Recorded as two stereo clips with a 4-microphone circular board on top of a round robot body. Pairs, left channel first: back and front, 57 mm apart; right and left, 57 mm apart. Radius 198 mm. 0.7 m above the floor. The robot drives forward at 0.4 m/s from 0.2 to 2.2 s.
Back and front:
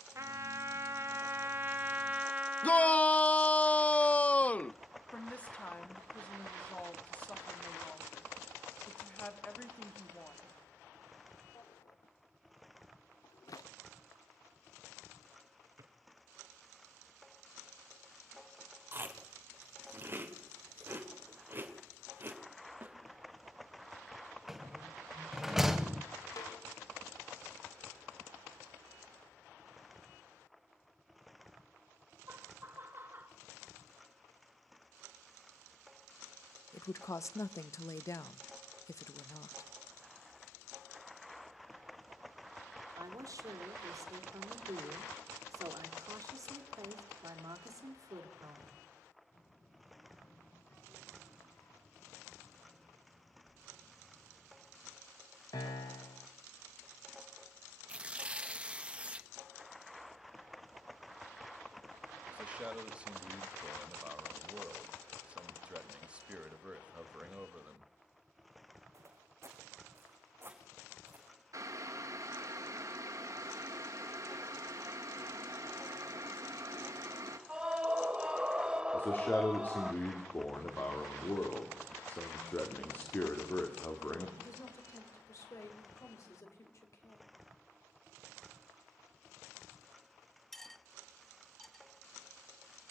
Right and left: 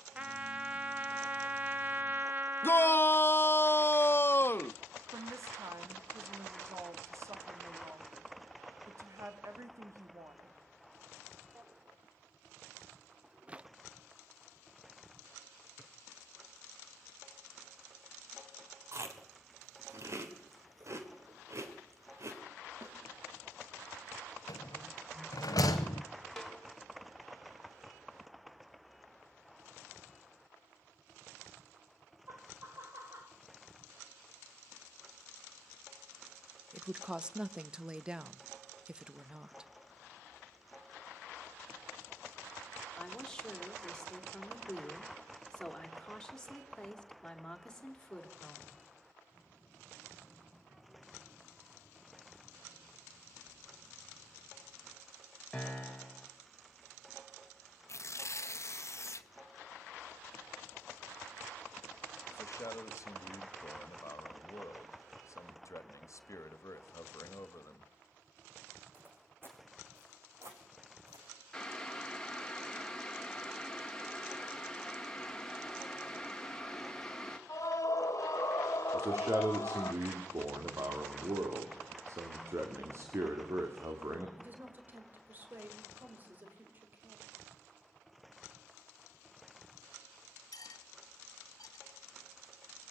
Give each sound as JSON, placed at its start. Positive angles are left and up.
{"t": 0.1, "sound": "a trumpet", "azimuth_deg": 20, "distance_m": 1.4}
{"t": 2.6, "sound": "a shout", "azimuth_deg": -120, "distance_m": 0.6}
{"t": 5.1, "sound": "a woman speaking", "azimuth_deg": 115, "distance_m": 2.5}
{"t": 11.6, "sound": "a drawer", "azimuth_deg": 160, "distance_m": 0.5}
{"t": 15.8, "sound": "a drawer", "azimuth_deg": 30, "distance_m": 3.0}
{"t": 18.9, "sound": "chewing", "azimuth_deg": 50, "distance_m": 2.5}
{"t": 22.8, "sound": "a snare drum", "azimuth_deg": 55, "distance_m": 3.5}
{"t": 24.5, "sound": "a rattle", "azimuth_deg": -85, "distance_m": 0.7}
{"t": 26.4, "sound": "a snare drum", "azimuth_deg": -175, "distance_m": 4.0}
{"t": 32.3, "sound": "laughter", "azimuth_deg": 50, "distance_m": 3.5}
{"t": 36.7, "sound": "a woman speaking", "azimuth_deg": 160, "distance_m": 0.9}
{"t": 43.0, "sound": "a woman speaking", "azimuth_deg": -10, "distance_m": 3.0}
{"t": 49.3, "sound": "a child speaking", "azimuth_deg": 150, "distance_m": 8.0}
{"t": 55.5, "sound": "a piano", "azimuth_deg": -170, "distance_m": 0.5}
{"t": 57.9, "sound": "tearing paper", "azimuth_deg": -70, "distance_m": 1.2}
{"t": 62.3, "sound": "a man speaking", "azimuth_deg": -70, "distance_m": 1.7}
{"t": 68.9, "sound": "footsteps", "azimuth_deg": 30, "distance_m": 4.5}
{"t": 71.5, "sound": "boiling", "azimuth_deg": -15, "distance_m": 2.0}
{"t": 77.5, "sound": "a scream", "azimuth_deg": -75, "distance_m": 1.6}
{"t": 78.9, "sound": "a man speaking", "azimuth_deg": 125, "distance_m": 3.0}
{"t": 84.4, "sound": "a woman speaking", "azimuth_deg": 145, "distance_m": 3.5}
{"t": 90.5, "sound": "cutlery clinking", "azimuth_deg": -95, "distance_m": 1.1}